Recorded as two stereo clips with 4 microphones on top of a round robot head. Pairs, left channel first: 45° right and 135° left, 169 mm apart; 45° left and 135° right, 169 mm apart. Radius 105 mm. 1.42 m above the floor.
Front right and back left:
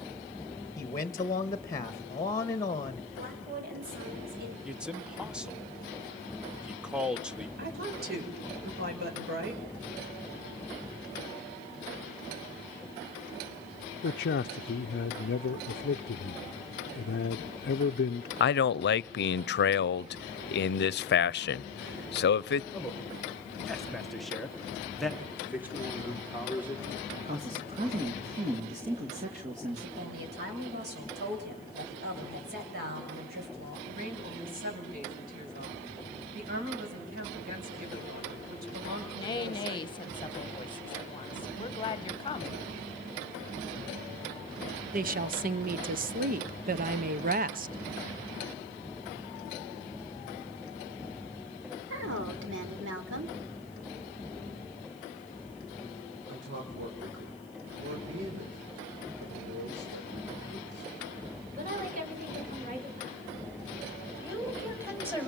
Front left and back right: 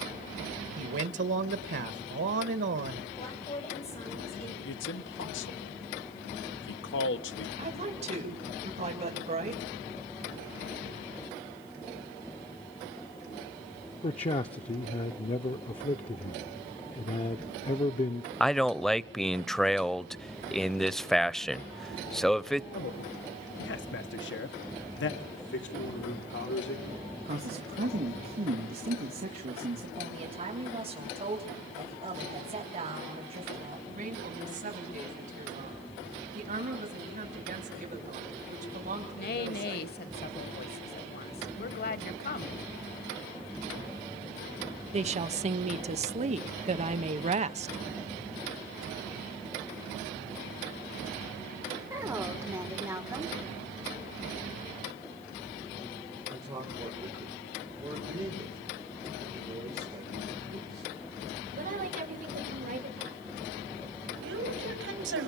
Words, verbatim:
He went along the path, on and on. Blackboard and Sun was eating. It's impossible. He called to them. I'd like to, replied Button Bright. Her chastity had never afflicted him. It had ever been... I don't like being trailed in this fashion. So if it... Oh, asked Master Sheriff. Then, fix me one of your powers again. Cause this pleasant, keen, distinctly sexual sense. Only a timely rustle told him that the oven had sat down on the drift wall. It rained only seven days in Tirlon. The army was encamped against Gibbelon, which belonged to... Nay, nay, said several voices at once. We're glad you're coming. They shall sing me to sleep, that I may rest. Oh, commanded Malcolm. But I like everything they can write about. You can survive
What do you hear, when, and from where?
0.8 s a man speaking: 120° right, 1.2 m
3.1 s a woman speaking: 100° left, 7.5 m
4.7 s a man speaking: 50° left, 0.9 m
7.6 s a woman speaking: 170° left, 7 m
14.0 s a man speaking: 10° right, 0.6 m
18.4 s a man speaking: 45° right, 0.7 m
22.7 s a man speaking: 45° left, 1.3 m
25.2 s a man speaking: 55° left, 4 m
27.2 s a man speaking: 175° right, 2 m
30.0 s a woman speaking: 165° left, 8 m
33.9 s a woman speaking: 175° left, 9 m
39.2 s a woman speaking: 20° left, 1.6 m
44.9 s a woman speaking: 175° left, 0.9 m
51.9 s a woman speaking: 145° left, 4.5 m
56.3 s a man speaking: 150° left, 6 m
61.5 s a woman speaking: straight behind, 6.5 m
64.2 s a woman speaking: 145° right, 5 m